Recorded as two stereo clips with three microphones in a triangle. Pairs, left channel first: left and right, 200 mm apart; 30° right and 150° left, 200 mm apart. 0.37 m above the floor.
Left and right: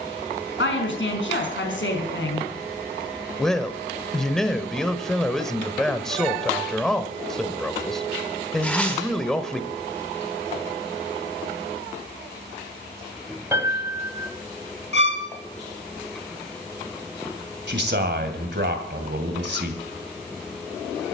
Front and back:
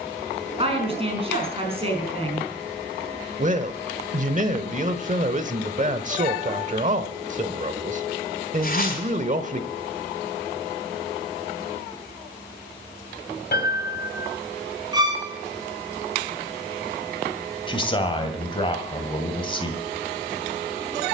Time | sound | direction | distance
0.6 | a woman speaking | 90° left | 4.5 m
3.4 | a man speaking | 175° left | 1.0 m
8.6 | tearing paper | 10° left | 3.5 m
13.5 | a piano | 15° right | 2.5 m
14.9 | a violin | 80° left | 3.5 m
17.7 | a man speaking | 90° right | 2.5 m